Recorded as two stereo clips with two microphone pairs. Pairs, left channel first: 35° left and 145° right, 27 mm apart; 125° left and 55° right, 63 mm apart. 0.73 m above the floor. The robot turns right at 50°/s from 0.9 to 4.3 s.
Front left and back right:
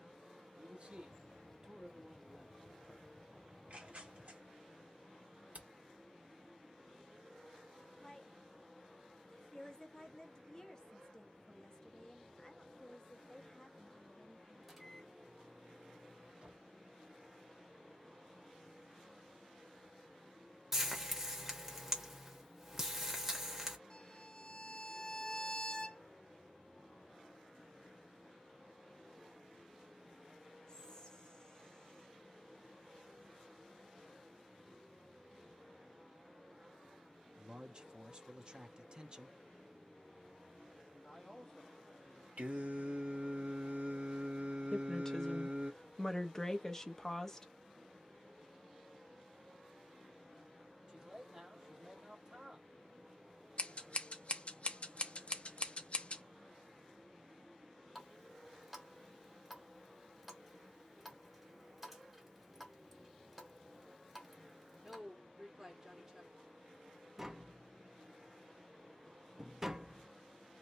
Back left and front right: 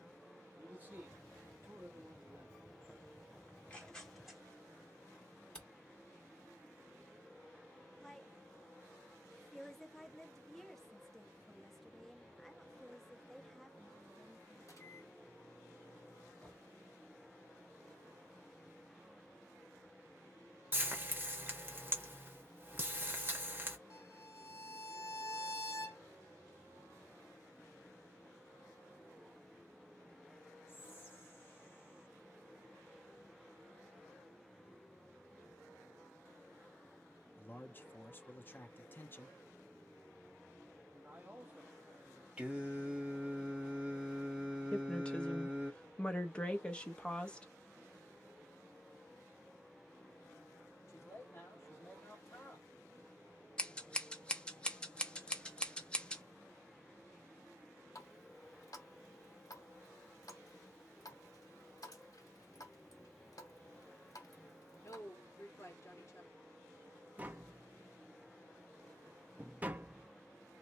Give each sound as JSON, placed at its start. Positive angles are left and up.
{"t": 0.6, "sound": "a man speaking", "azimuth_deg": -105, "distance_m": 1.0}
{"t": 3.5, "sound": "tearing paper", "azimuth_deg": 180, "distance_m": 1.9}
{"t": 5.5, "sound": "a camera shutter", "azimuth_deg": -160, "distance_m": 1.6}
{"t": 8.0, "sound": "a woman speaking", "azimuth_deg": 40, "distance_m": 0.8}
{"t": 14.6, "sound": "a microwave", "azimuth_deg": 130, "distance_m": 1.1}
{"t": 16.4, "sound": "knocking", "azimuth_deg": -175, "distance_m": 2.0}
{"t": 20.7, "sound": "frying", "azimuth_deg": -80, "distance_m": 1.3}
{"t": 23.9, "sound": "a violin", "azimuth_deg": 100, "distance_m": 0.6}
{"t": 30.7, "sound": "whispering", "azimuth_deg": 95, "distance_m": 1.4}
{"t": 37.4, "sound": "a man speaking", "azimuth_deg": 175, "distance_m": 0.6}
{"t": 40.9, "sound": "a man speaking", "azimuth_deg": -20, "distance_m": 1.2}
{"t": 42.4, "sound": "singing", "azimuth_deg": -125, "distance_m": 1.3}
{"t": 44.7, "sound": "a woman speaking", "azimuth_deg": 80, "distance_m": 0.6}
{"t": 50.9, "sound": "a man speaking", "azimuth_deg": 160, "distance_m": 1.9}
{"t": 53.6, "sound": "scissors", "azimuth_deg": 55, "distance_m": 0.6}
{"t": 58.0, "sound": "a running tap", "azimuth_deg": 130, "distance_m": 1.5}
{"t": 64.8, "sound": "a woman speaking", "azimuth_deg": 150, "distance_m": 1.8}
{"t": 67.2, "sound": "tapping", "azimuth_deg": -85, "distance_m": 0.5}